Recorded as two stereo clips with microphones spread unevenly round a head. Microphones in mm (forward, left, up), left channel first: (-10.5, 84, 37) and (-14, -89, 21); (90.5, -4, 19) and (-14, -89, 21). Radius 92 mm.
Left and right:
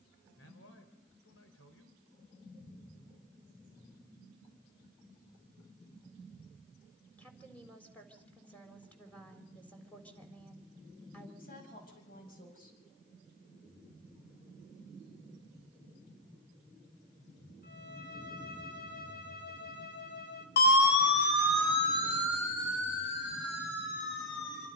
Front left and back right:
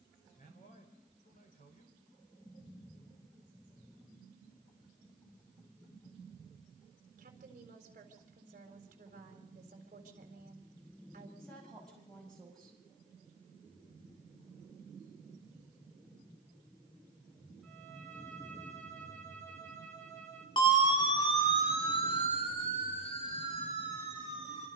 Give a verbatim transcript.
Captain Nemo's first concern was to revive this unfortunate man. I will serve hot with wine sauce.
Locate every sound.
0.4 s a man speaking: 85° left, 4.5 m
7.2 s a woman speaking: 170° left, 4 m
11.4 s a woman speaking: 125° left, 6.5 m
17.6 s a violin: 125° left, 1.8 m
20.6 s a siren: 90° left, 2 m; by 24.7 s 95° left, 5.5 m